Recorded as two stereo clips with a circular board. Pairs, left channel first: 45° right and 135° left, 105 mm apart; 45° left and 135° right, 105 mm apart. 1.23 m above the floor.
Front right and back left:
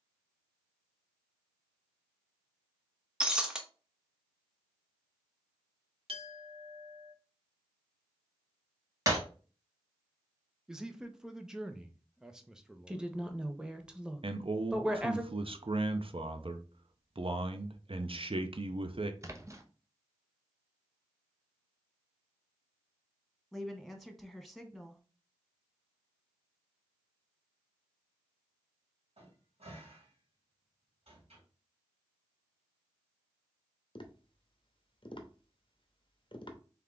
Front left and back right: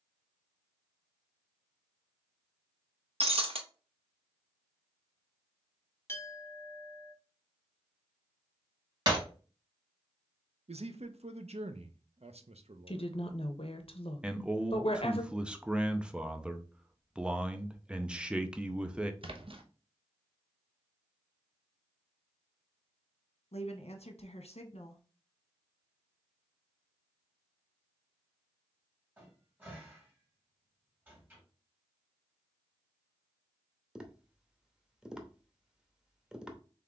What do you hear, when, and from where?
3.2 s breaking glass: 140° right, 0.8 m
6.1 s a clink: 110° left, 0.8 m
9.1 s breaking glass: 175° right, 1.8 m
10.7 s a man speaking: 140° right, 0.6 m
12.9 s a woman speaking: 55° left, 0.8 m
14.2 s a man speaking: 145° left, 0.6 m
19.2 s a splash: 165° right, 0.7 m
23.5 s a woman speaking: 45° left, 0.9 m
29.2 s a cupboard door: 155° left, 2.5 m
34.0 s tapping: 55° right, 0.8 m